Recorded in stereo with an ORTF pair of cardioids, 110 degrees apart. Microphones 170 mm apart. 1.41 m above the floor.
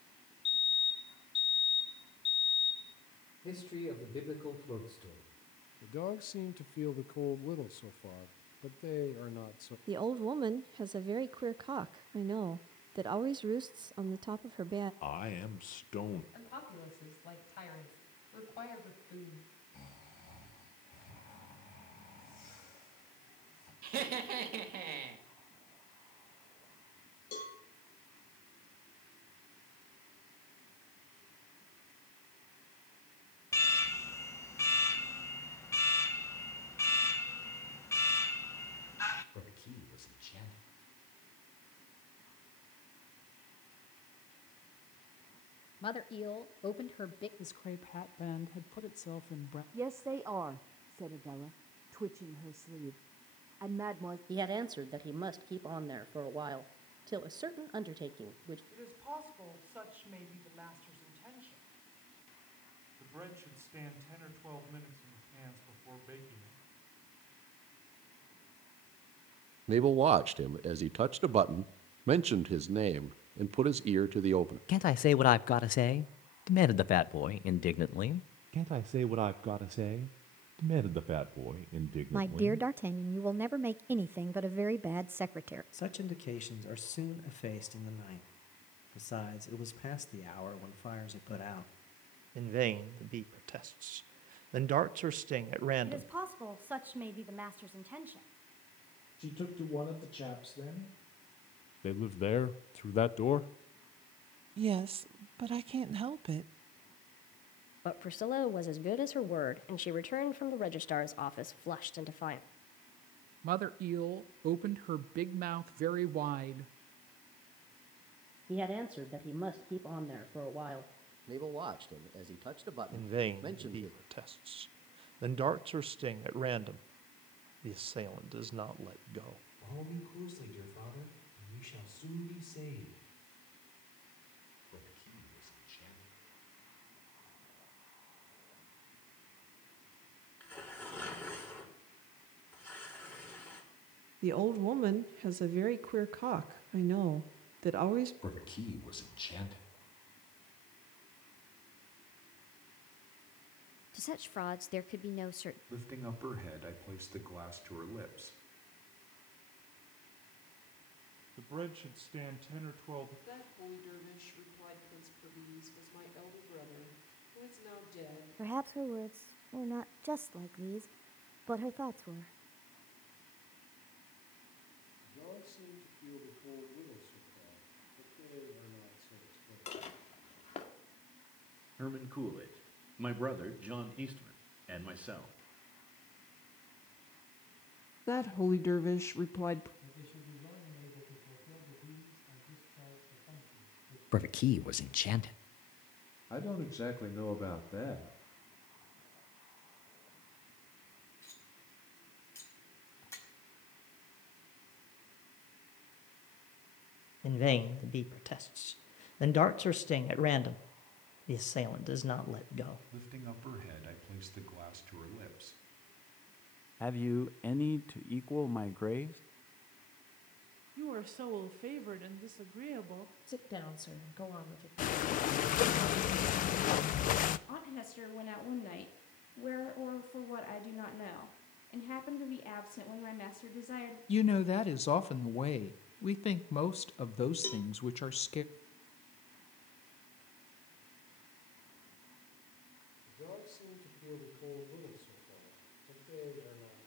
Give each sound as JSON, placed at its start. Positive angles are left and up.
{"t": 0.5, "sound": "a fire alarm", "azimuth_deg": 40, "distance_m": 4.5}
{"t": 3.4, "sound": "a man speaking", "azimuth_deg": 30, "distance_m": 4.0}
{"t": 5.8, "sound": "a man speaking", "azimuth_deg": 70, "distance_m": 0.7}
{"t": 9.9, "sound": "a woman speaking", "azimuth_deg": -30, "distance_m": 0.6}
{"t": 15.0, "sound": "a man speaking", "azimuth_deg": 60, "distance_m": 1.3}
{"t": 16.3, "sound": "a woman speaking", "azimuth_deg": 65, "distance_m": 7.0}
{"t": 19.7, "sound": "snoring", "azimuth_deg": 65, "distance_m": 6.5}
{"t": 23.8, "sound": "laughter", "azimuth_deg": -65, "distance_m": 3.0}
{"t": 27.3, "sound": "a cowbell", "azimuth_deg": 65, "distance_m": 6.0}
{"t": 33.5, "sound": "an alarm", "azimuth_deg": 15, "distance_m": 1.1}
{"t": 39.3, "sound": "a man speaking", "azimuth_deg": 70, "distance_m": 5.0}
{"t": 45.8, "sound": "a woman speaking", "azimuth_deg": 35, "distance_m": 1.1}
{"t": 47.4, "sound": "a woman speaking", "azimuth_deg": 50, "distance_m": 1.1}
{"t": 49.7, "sound": "a woman speaking", "azimuth_deg": -15, "distance_m": 0.7}
{"t": 54.3, "sound": "a woman speaking", "azimuth_deg": -25, "distance_m": 1.2}
{"t": 58.7, "sound": "a woman speaking", "azimuth_deg": -10, "distance_m": 4.0}
{"t": 63.0, "sound": "a man speaking", "azimuth_deg": -15, "distance_m": 3.5}
{"t": 69.7, "sound": "a man speaking", "azimuth_deg": -40, "distance_m": 0.7}
{"t": 74.7, "sound": "a man speaking", "azimuth_deg": 60, "distance_m": 0.6}
{"t": 78.5, "sound": "a man speaking", "azimuth_deg": -50, "distance_m": 0.6}
{"t": 82.1, "sound": "a woman speaking", "azimuth_deg": -15, "distance_m": 0.5}
{"t": 85.7, "sound": "a man speaking", "azimuth_deg": 50, "distance_m": 1.6}
{"t": 92.3, "sound": "a man speaking", "azimuth_deg": -60, "distance_m": 0.8}
{"t": 95.8, "sound": "a woman speaking", "azimuth_deg": -10, "distance_m": 2.0}
{"t": 99.2, "sound": "a man speaking", "azimuth_deg": 35, "distance_m": 2.5}
{"t": 101.8, "sound": "a man speaking", "azimuth_deg": 45, "distance_m": 0.7}
{"t": 104.6, "sound": "a woman speaking", "azimuth_deg": -35, "distance_m": 0.6}
{"t": 107.8, "sound": "a woman speaking", "azimuth_deg": 60, "distance_m": 0.9}
{"t": 113.4, "sound": "a woman speaking", "azimuth_deg": -65, "distance_m": 0.7}
{"t": 118.5, "sound": "a woman speaking", "azimuth_deg": -10, "distance_m": 1.6}
{"t": 121.3, "sound": "a man speaking", "azimuth_deg": -30, "distance_m": 1.3}
{"t": 122.9, "sound": "a man speaking", "azimuth_deg": -35, "distance_m": 0.7}
{"t": 129.6, "sound": "a man speaking", "azimuth_deg": 70, "distance_m": 7.0}
{"t": 134.7, "sound": "a man speaking", "azimuth_deg": 60, "distance_m": 6.0}
{"t": 140.4, "sound": "tearing paper", "azimuth_deg": 10, "distance_m": 5.5}
{"t": 144.2, "sound": "a woman speaking", "azimuth_deg": -65, "distance_m": 1.1}
{"t": 148.2, "sound": "a man speaking", "azimuth_deg": 30, "distance_m": 4.0}
{"t": 153.9, "sound": "a woman speaking", "azimuth_deg": 60, "distance_m": 0.5}
{"t": 155.7, "sound": "a man speaking", "azimuth_deg": -15, "distance_m": 3.5}
{"t": 161.4, "sound": "a man speaking", "azimuth_deg": -35, "distance_m": 1.6}
{"t": 163.3, "sound": "a woman speaking", "azimuth_deg": 65, "distance_m": 6.0}
{"t": 168.4, "sound": "a woman speaking", "azimuth_deg": -15, "distance_m": 0.5}
{"t": 175.0, "sound": "a man speaking", "azimuth_deg": 65, "distance_m": 3.5}
{"t": 179.7, "sound": "dishes clattering", "azimuth_deg": 45, "distance_m": 2.0}
{"t": 181.8, "sound": "a man speaking", "azimuth_deg": -10, "distance_m": 3.0}
{"t": 188.1, "sound": "a woman speaking", "azimuth_deg": 15, "distance_m": 0.7}
{"t": 189.8, "sound": "a man speaking", "azimuth_deg": 65, "distance_m": 7.0}
{"t": 194.1, "sound": "a man speaking", "azimuth_deg": 60, "distance_m": 0.7}
{"t": 196.3, "sound": "a man speaking", "azimuth_deg": 20, "distance_m": 2.0}
{"t": 201.2, "sound": "cutlery clinking", "azimuth_deg": 15, "distance_m": 5.0}
{"t": 207.2, "sound": "a man speaking", "azimuth_deg": 50, "distance_m": 0.9}
{"t": 212.9, "sound": "a man speaking", "azimuth_deg": -60, "distance_m": 3.0}
{"t": 216.8, "sound": "a man speaking", "azimuth_deg": 10, "distance_m": 0.6}
{"t": 220.8, "sound": "a woman speaking", "azimuth_deg": -60, "distance_m": 1.9}
{"t": 223.3, "sound": "a woman speaking", "azimuth_deg": 30, "distance_m": 2.0}
{"t": 224.8, "sound": "breathing", "azimuth_deg": 60, "distance_m": 0.8}
{"t": 227.5, "sound": "a woman speaking", "azimuth_deg": 60, "distance_m": 2.5}
{"t": 234.1, "sound": "a woman speaking", "azimuth_deg": 40, "distance_m": 1.1}
{"t": 237.4, "sound": "a cowbell", "azimuth_deg": 15, "distance_m": 0.6}
{"t": 243.1, "sound": "a man speaking", "azimuth_deg": 65, "distance_m": 5.5}